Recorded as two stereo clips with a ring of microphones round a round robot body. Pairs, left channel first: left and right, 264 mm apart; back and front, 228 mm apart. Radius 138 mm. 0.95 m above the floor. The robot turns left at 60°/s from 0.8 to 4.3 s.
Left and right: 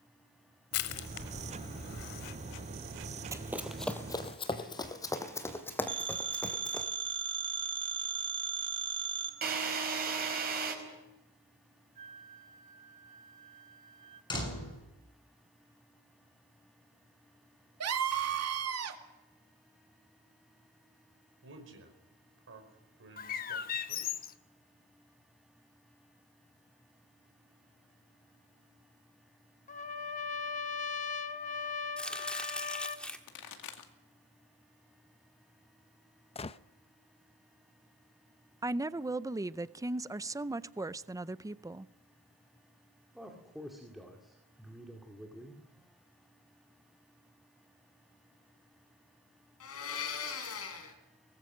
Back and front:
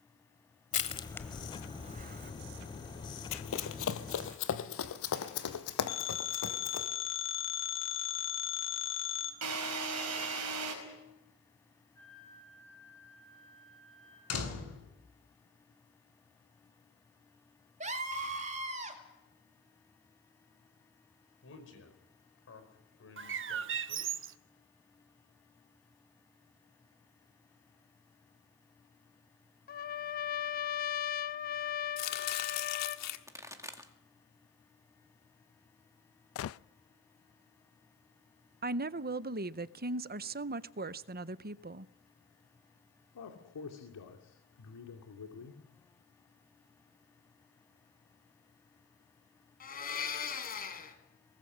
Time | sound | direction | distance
0.7 | crushing | 125° left | 1.3 m
3.3 | running footsteps | 165° right | 1.4 m
5.9 | a phone ringing | 160° right | 2.5 m
9.4 | a drill | 35° right | 5 m
11.9 | a flute | 100° right | 7 m
14.3 | a door slam | 165° left | 8 m
17.8 | a scream | 60° right | 2.5 m
21.4 | a man speaking | 135° right | 5.5 m
23.2 | a bird | 30° left | 0.7 m
29.7 | a trumpet | 145° left | 0.6 m
32.0 | chopping | 175° left | 1.4 m
33.3 | a pop | 75° left | 2.5 m
36.4 | a gunshot | 160° left | 0.6 m
38.6 | a woman speaking | 20° right | 0.6 m
43.1 | a man speaking | straight behind | 2.5 m
49.6 | a blender | 130° left | 4.5 m